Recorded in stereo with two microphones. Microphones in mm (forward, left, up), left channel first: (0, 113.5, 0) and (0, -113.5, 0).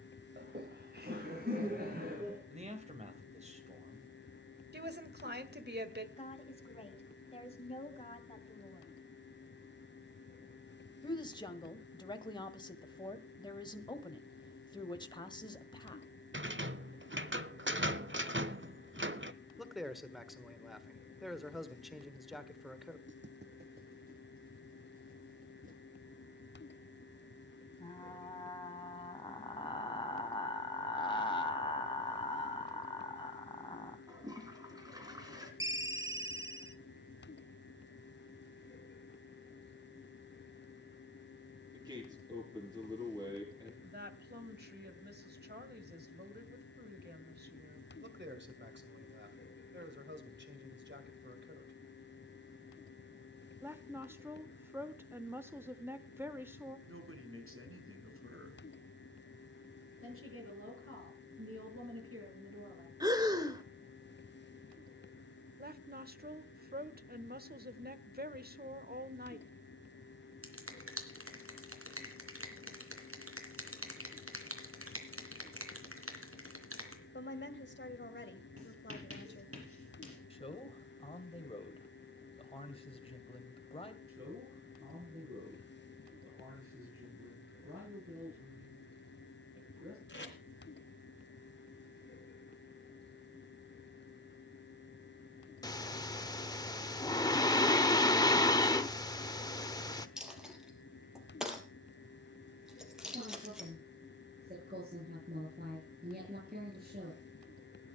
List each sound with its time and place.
0.4 s laughter: 50° right (ahead or behind), 1.6 m; by 2.4 s 40° right (ahead or behind), 4 m
2.5 s a man speaking: 30° right (ahead or behind), 2.5 m
4.7 s a woman speaking: 50° right (ahead or behind), 1.6 m
6.2 s a woman speaking: 25° left (ahead or behind), 2.5 m
11.0 s a woman speaking: 20° left (ahead or behind), 1.6 m
16.3 s a rattle: 60° right (ahead or behind), 0.7 m
19.6 s a man speaking: centre (ahead or behind), 1.4 m
23.1 s footsteps: 55° right (ahead or behind), 1.1 m; by 25.8 s 35° right (ahead or behind), 5 m
27.8 s frying: 20° left (ahead or behind), 2 m
34.1 s a toilet flushing: 15° right (ahead or behind), 3 m
35.6 s a ringtone: 55° right (ahead or behind), 0.8 m
41.7 s a man speaking: 15° right (ahead or behind), 8 m
43.8 s a woman speaking: 45° right (ahead or behind), 2 m
48.0 s a man speaking: 55° right (ahead or behind), 2.5 m
53.6 s a woman speaking: 10° right (ahead or behind), 1.0 m
56.9 s a man speaking: 70° right (ahead or behind), 4 m
60.0 s a woman speaking: 70° right (ahead or behind), 6.5 m
63.0 s breathing: 15° right (ahead or behind), 1.6 m
65.6 s a woman speaking: 45° right (ahead or behind), 1.1 m
70.4 s a finger snap: 75° right (ahead or behind), 3 m
77.1 s a woman speaking: 50° left (ahead or behind), 2 m
78.6 s writing: 85° right, 5.5 m
80.3 s a man speaking: 25° left (ahead or behind), 2.5 m
84.1 s a man speaking: 75° right (ahead or behind), 8.5 m
90.1 s tape being pulled: 55° left (ahead or behind), 3 m
95.6 s breathing: 15° left (ahead or behind), 1.0 m
100.2 s a dropped coin: centre (ahead or behind), 3 m
103.1 s a woman speaking: 40° right (ahead or behind), 8 m